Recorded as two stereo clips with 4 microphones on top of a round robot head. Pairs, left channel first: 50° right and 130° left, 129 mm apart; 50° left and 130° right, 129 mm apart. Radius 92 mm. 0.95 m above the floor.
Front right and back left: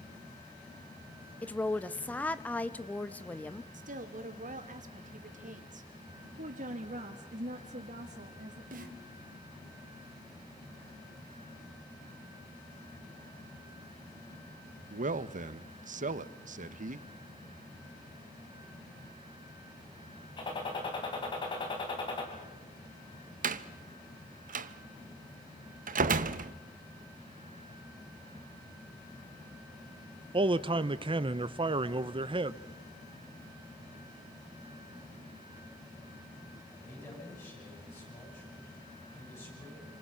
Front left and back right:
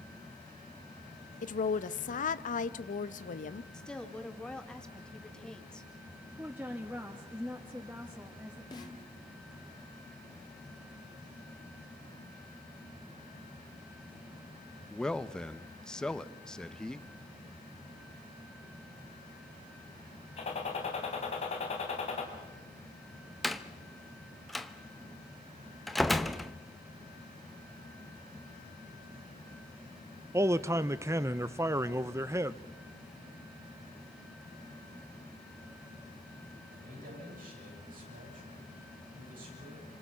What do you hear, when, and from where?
1.4 s a woman speaking: 30° left, 0.9 m
3.7 s a woman speaking: 135° left, 2 m
6.4 s a woman speaking: 150° left, 1.5 m
8.7 s a snare drum: 110° left, 2.5 m
14.9 s a man speaking: 135° left, 0.8 m
20.4 s a gunshot: 5° left, 3.5 m
23.4 s a door slam: 140° left, 0.8 m
30.3 s a man speaking: 165° left, 0.6 m
36.7 s a man speaking: 115° right, 9 m